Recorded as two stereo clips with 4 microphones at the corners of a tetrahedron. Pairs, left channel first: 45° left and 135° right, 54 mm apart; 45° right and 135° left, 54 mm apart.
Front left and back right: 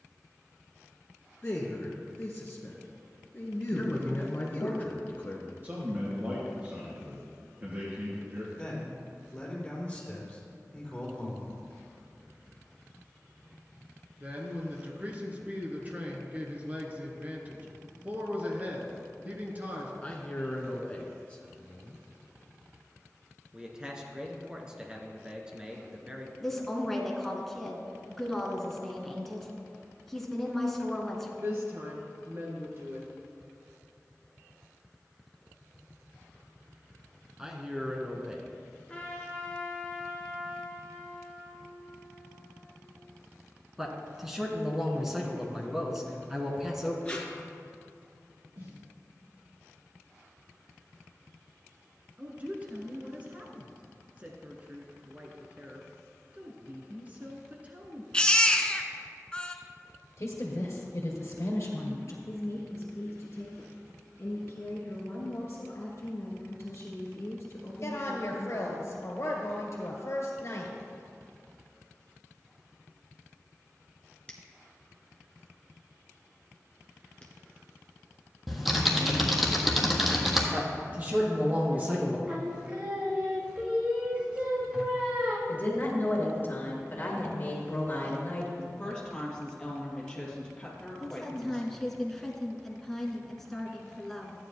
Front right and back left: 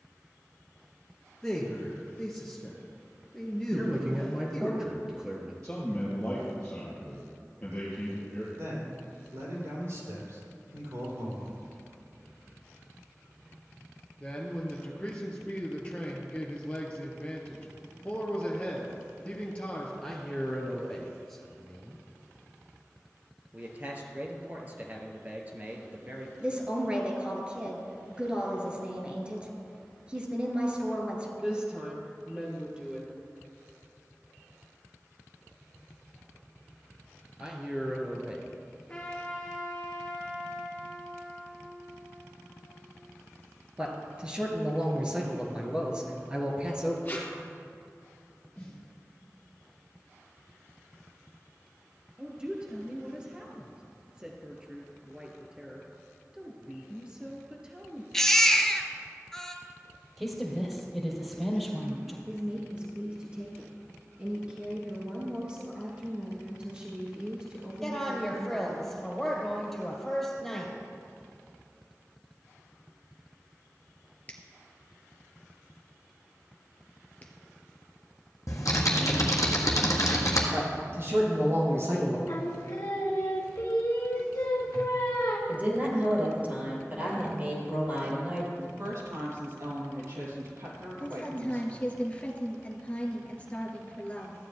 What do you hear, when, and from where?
1.4 s a man speaking: 15° left, 1.6 m
3.7 s a man speaking: 65° left, 1.2 m
5.6 s a man speaking: 105° right, 2 m
8.5 s a man speaking: 115° left, 3.5 m
14.2 s a man speaking: 100° right, 1.7 m
20.0 s a man speaking: 25° left, 1.1 m
23.5 s a man speaking: 160° left, 1.4 m
26.4 s a woman speaking: 120° left, 1.2 m
31.4 s a woman speaking: 160° right, 2 m
37.4 s a man speaking: 170° left, 1.1 m
38.9 s a trumpet: straight ahead, 1.7 m
43.8 s a man speaking: 155° left, 1.5 m
47.0 s tape being pulled: 15° right, 2.0 m
48.5 s a snare drum: 120° right, 2.5 m
52.2 s a woman speaking: 165° right, 1.2 m
58.1 s a baby crying: 15° left, 0.7 m
60.2 s a woman speaking: 45° left, 1.9 m
62.3 s a woman speaking: 75° left, 1.6 m
67.8 s a woman speaking: 35° left, 2.0 m
74.3 s a finger snap: 10° right, 1.1 m
78.5 s typing on a keyboard: 45° right, 1.5 m
80.5 s a man speaking: 170° left, 3 m
82.3 s singing: 70° right, 1.6 m
85.5 s a woman speaking: 85° left, 2.5 m
88.6 s a woman speaking: 125° left, 3 m
91.0 s a woman speaking: 30° right, 1.2 m